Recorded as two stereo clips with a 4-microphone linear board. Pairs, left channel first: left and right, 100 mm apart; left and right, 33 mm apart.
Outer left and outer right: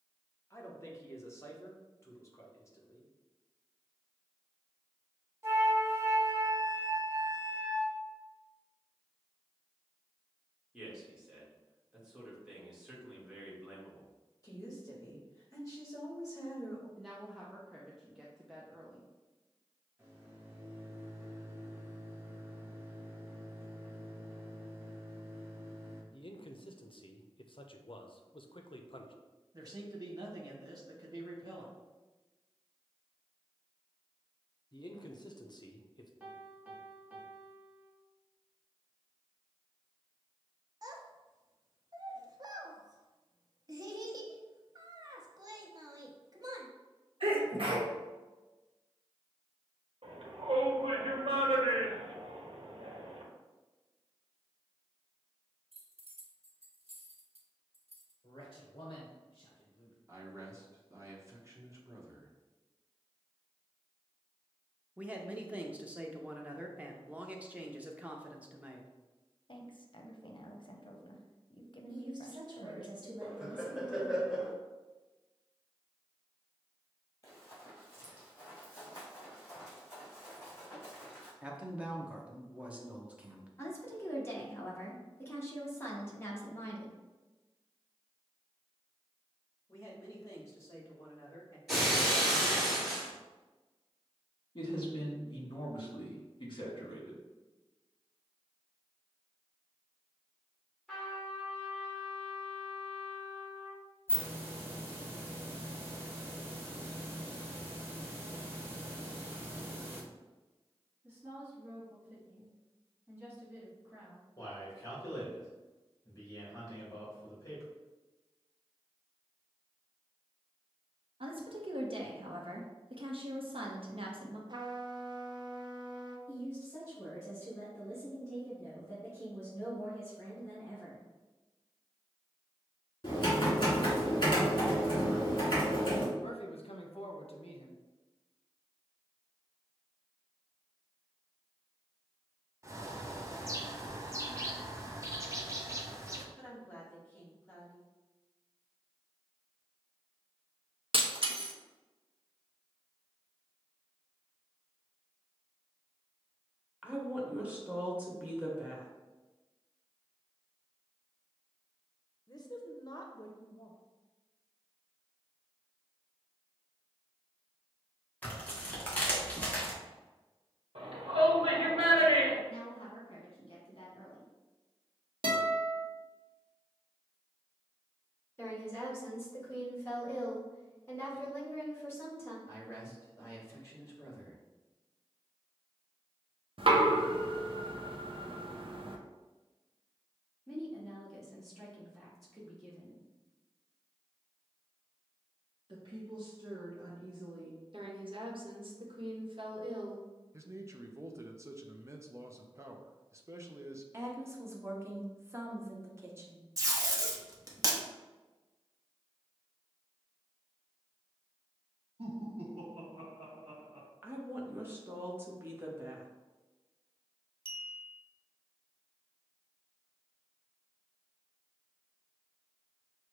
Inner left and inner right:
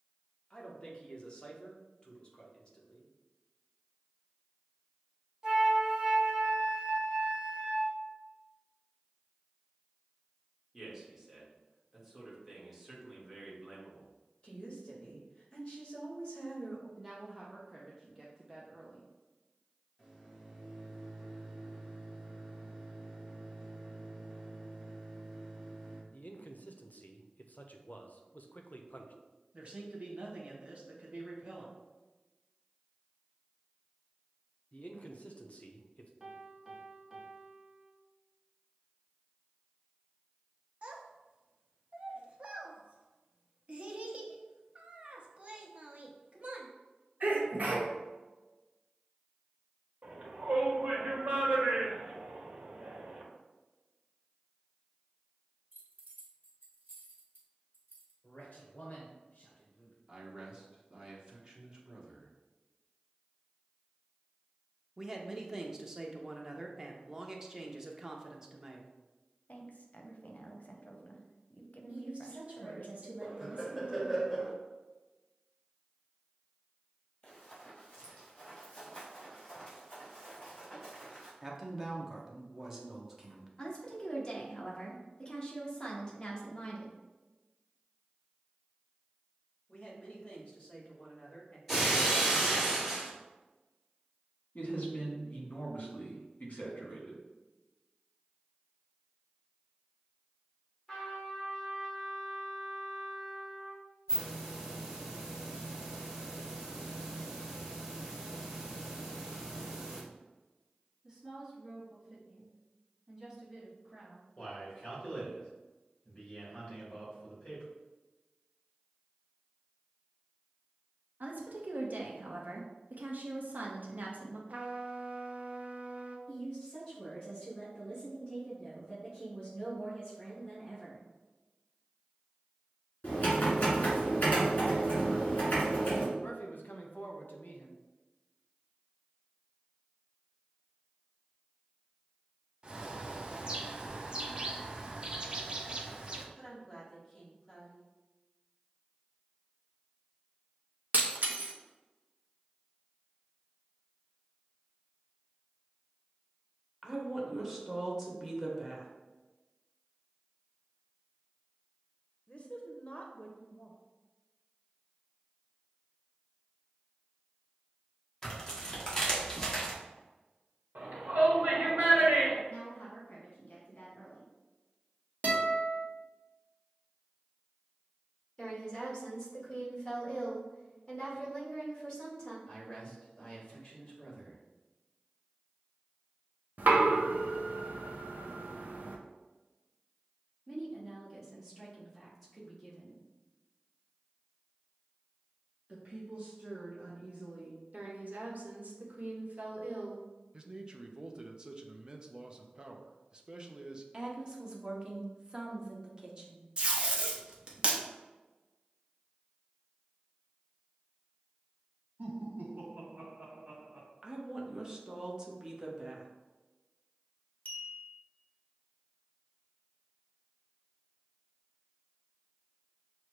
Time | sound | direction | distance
0.5 | a man speaking | 30° left (ahead or behind) | 1.0 m
5.4 | a flute | 25° right (ahead or behind) | 0.9 m
10.7 | a man speaking | 5° right (ahead or behind) | 1.4 m
14.4 | a woman speaking | 35° left (ahead or behind) | 1.7 m
17.0 | a woman speaking | centre (ahead or behind) | 0.5 m
20.0 | a microwave | 20° right (ahead or behind) | 1.1 m
26.1 | a man speaking | 60° left (ahead or behind) | 0.5 m
29.5 | a man speaking | 40° right (ahead or behind) | 1.3 m
34.7 | a man speaking | 45° left (ahead or behind) | 0.6 m
36.2 | a piano | 15° right (ahead or behind) | 0.9 m
40.8 | a child speaking | 40° right (ahead or behind) | 0.8 m
47.2 | a sneeze | 60° right (ahead or behind) | 1.4 m
50.0 | a shout | 70° right (ahead or behind) | 1.4 m
55.7 | keys jangling | 85° right | 1.5 m
58.2 | a man speaking | 45° left (ahead or behind) | 0.9 m
60.1 | a man speaking | 30° right (ahead or behind) | 1.0 m
65.0 | a man speaking | 15° right (ahead or behind) | 0.7 m
69.5 | a woman speaking | 55° left (ahead or behind) | 0.7 m
71.9 | a woman speaking | 40° right (ahead or behind) | 1.3 m
73.2 | laughter | 5° right (ahead or behind) | 1.0 m
77.2 | running footsteps | 30° left (ahead or behind) | 1.9 m
81.4 | a man speaking | 15° right (ahead or behind) | 0.7 m
83.6 | a woman speaking | 25° left (ahead or behind) | 1.1 m
89.7 | a man speaking | 35° left (ahead or behind) | 1.7 m
91.7 | breaking glass | centre (ahead or behind) | 1.8 m
94.5 | a man speaking | 50° left (ahead or behind) | 1.6 m
100.9 | a trumpet | 5° left (ahead or behind) | 1.8 m
104.1 | a hiss | 20° right (ahead or behind) | 1.2 m
111.0 | a woman speaking | 10° right (ahead or behind) | 1.7 m
114.4 | a man speaking | 35° left (ahead or behind) | 1.4 m
121.2 | a woman speaking | 65° right (ahead or behind) | 0.9 m
124.5 | a trumpet | 45° right (ahead or behind) | 0.5 m
126.3 | a woman speaking | 30° left (ahead or behind) | 2 m
133.0 | typing on a keyboard | 50° left (ahead or behind) | 2.0 m
136.2 | a man speaking | 80° left | 0.7 m
142.6 | a bird | 30° right (ahead or behind) | 0.5 m
146.4 | a woman speaking | 15° left (ahead or behind) | 1.4 m
150.9 | breaking glass | 60° right (ahead or behind) | 0.7 m
156.8 | a woman speaking | 15° right (ahead or behind) | 1.1 m
162.3 | a woman speaking | 35° left (ahead or behind) | 0.6 m
168.2 | tearing paper | 15° left (ahead or behind) | 1.2 m
170.8 | a shout | 70° right (ahead or behind) | 1.4 m
172.4 | a woman speaking | 60° left (ahead or behind) | 1.0 m
175.2 | a guitar | 60° right (ahead or behind) | 1.1 m
178.4 | a woman speaking | 25° left (ahead or behind) | 1.8 m
182.5 | a man speaking | 30° left (ahead or behind) | 2.0 m
186.6 | knocking | 60° right (ahead or behind) | 0.6 m
190.5 | a woman speaking | centre (ahead or behind) | 1.5 m
195.7 | a woman speaking | 45° right (ahead or behind) | 0.8 m
197.7 | a woman speaking | 60° right (ahead or behind) | 1.0 m
200.3 | a man speaking | 30° right (ahead or behind) | 0.5 m
203.9 | a woman speaking | 30° right (ahead or behind) | 0.8 m
206.6 | tape being pulled | 30° right (ahead or behind) | 0.8 m
212.0 | laughter | 75° right (ahead or behind) | 1.6 m
214.0 | a woman speaking | 20° right (ahead or behind) | 0.9 m
217.4 | a clink | 50° left (ahead or behind) | 0.7 m